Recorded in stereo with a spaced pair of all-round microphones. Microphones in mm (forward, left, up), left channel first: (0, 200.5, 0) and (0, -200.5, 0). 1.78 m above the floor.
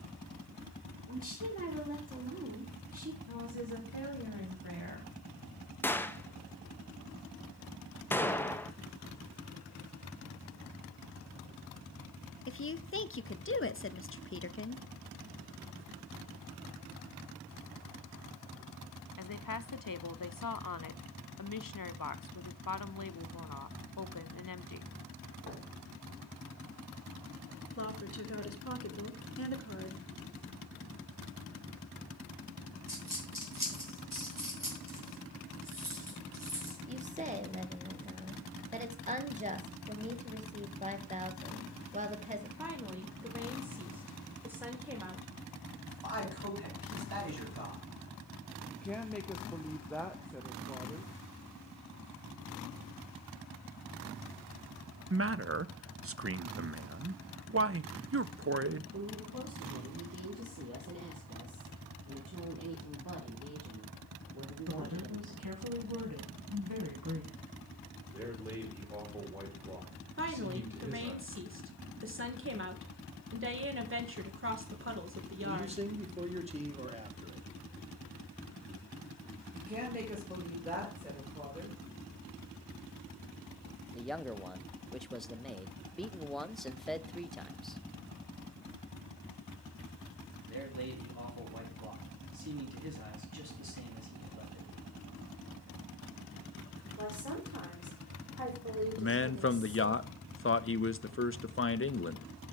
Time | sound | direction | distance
1.1 | a woman speaking | 20° right (ahead or behind) | 4.5 m
3.3 | a woman speaking | 75° right (ahead or behind) | 2.5 m
5.8 | a gunshot | 5° left (ahead or behind) | 0.7 m
12.5 | a woman speaking | 35° left (ahead or behind) | 0.6 m
19.2 | a woman speaking | 55° left (ahead or behind) | 0.7 m
25.4 | knocking | 65° right (ahead or behind) | 5 m
27.8 | a woman speaking | 35° left (ahead or behind) | 1.5 m
32.9 | a dropped coin | 55° right (ahead or behind) | 4 m
36.9 | a woman speaking | 20° right (ahead or behind) | 1.4 m
42.6 | a woman speaking | 5° right (ahead or behind) | 3 m
45.9 | a man speaking | 70° right (ahead or behind) | 6 m
48.7 | a woman speaking | 5° left (ahead or behind) | 0.8 m
55.1 | a man speaking | 35° right (ahead or behind) | 0.5 m
58.9 | a woman speaking | 55° right (ahead or behind) | 2.5 m
64.7 | a woman speaking | 50° right (ahead or behind) | 1.7 m
68.1 | a man speaking | 5° right (ahead or behind) | 4 m
70.2 | a woman speaking | 30° right (ahead or behind) | 1.9 m
75.4 | a man speaking | 15° right (ahead or behind) | 1.5 m
79.5 | a woman speaking | 20° right (ahead or behind) | 3 m
84.0 | a man speaking | centre (ahead or behind) | 0.5 m
90.5 | a man speaking | 60° right (ahead or behind) | 4 m
97.0 | a woman speaking | 60° right (ahead or behind) | 5 m
99.0 | a man speaking | 35° left (ahead or behind) | 0.5 m